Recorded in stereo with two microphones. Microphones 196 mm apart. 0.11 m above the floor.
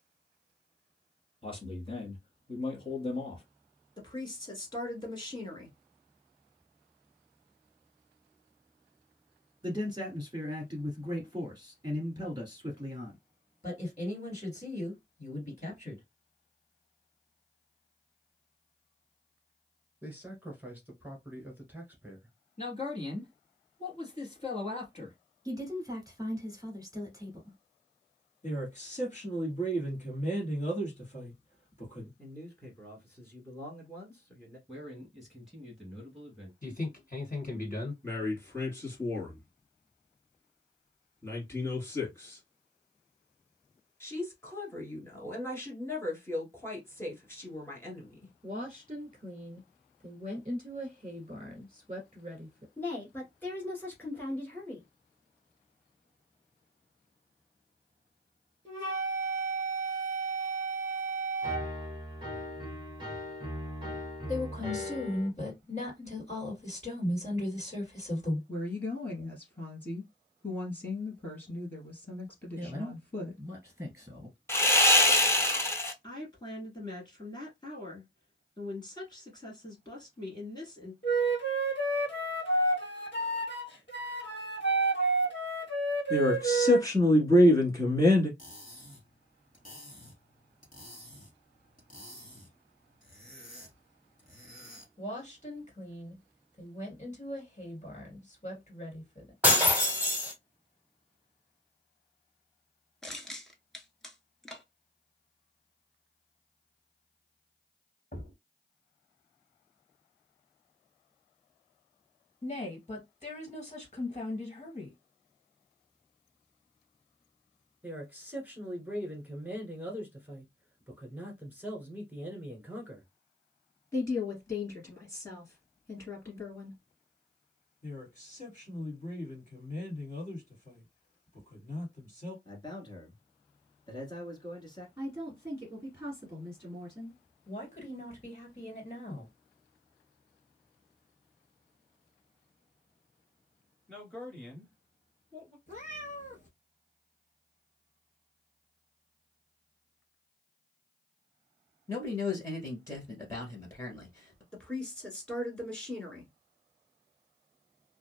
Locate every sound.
1.4 s a man speaking: 25° left (ahead or behind), 1.6 m
4.0 s a woman speaking: 20° left (ahead or behind), 1.3 m
9.6 s a man speaking: 20° right (ahead or behind), 1.4 m
13.6 s a woman speaking: 40° left (ahead or behind), 2 m
20.0 s a man speaking: 10° right (ahead or behind), 1.3 m
22.6 s a man speaking: 35° left (ahead or behind), 1.3 m
25.4 s a woman speaking: 20° right (ahead or behind), 1.1 m
28.4 s a man speaking: 40° left (ahead or behind), 1.5 m
32.2 s a man speaking: 10° left (ahead or behind), 1.1 m
34.7 s a man speaking: centre (ahead or behind), 1.8 m
36.6 s a man speaking: 45° left (ahead or behind), 2 m
38.0 s a man speaking: 15° left (ahead or behind), 1.9 m
44.0 s a woman speaking: 15° left (ahead or behind), 1.3 m
48.4 s a woman speaking: 30° right (ahead or behind), 1.2 m
52.8 s a woman speaking: 10° left (ahead or behind), 1.3 m
58.6 s a flute: 25° left (ahead or behind), 1.6 m
61.4 s a piano: 25° right (ahead or behind), 1.2 m
64.3 s a woman speaking: 35° left (ahead or behind), 1.9 m
68.5 s a woman speaking: 15° left (ahead or behind), 1.4 m
72.6 s a man speaking: 15° right (ahead or behind), 1.6 m
74.5 s sawing: 15° left (ahead or behind), 0.6 m
76.0 s a woman speaking: 20° left (ahead or behind), 1.4 m
81.0 s a flute: 70° left (ahead or behind), 1.1 m
86.1 s a man speaking: 20° left (ahead or behind), 1.1 m
88.4 s cutlery clinking: 45° left (ahead or behind), 1.5 m
95.0 s a woman speaking: 40° left (ahead or behind), 1.9 m
99.4 s breaking glass: 10° right (ahead or behind), 1.0 m
103.0 s crushing: centre (ahead or behind), 0.6 m
108.1 s a thud: 50° left (ahead or behind), 1.2 m
112.4 s a woman speaking: 40° left (ahead or behind), 1.9 m
117.8 s a man speaking: 10° right (ahead or behind), 1.1 m
123.9 s a woman speaking: 15° left (ahead or behind), 1.8 m
127.8 s a man speaking: 40° left (ahead or behind), 2.0 m
132.4 s a man speaking: 25° left (ahead or behind), 1.2 m
135.0 s a woman speaking: 15° right (ahead or behind), 1.8 m
137.5 s a woman speaking: 40° left (ahead or behind), 1.9 m
143.9 s a man speaking: 5° left (ahead or behind), 1.1 m
145.7 s a cat meowing: 40° left (ahead or behind), 1.0 m
151.9 s a man speaking: 15° left (ahead or behind), 1.2 m
154.5 s a woman speaking: 5° left (ahead or behind), 1.1 m